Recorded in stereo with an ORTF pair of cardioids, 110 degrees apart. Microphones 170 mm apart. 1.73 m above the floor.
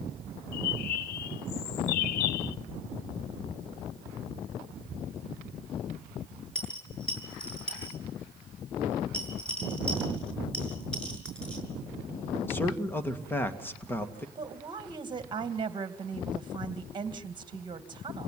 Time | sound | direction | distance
0.5 | a bird | 70° left | 0.7 m
6.5 | a dropped coin | 5° left | 6 m
12.5 | a man speaking | 10° left | 2 m
14.3 | a woman speaking | 30° right | 2.5 m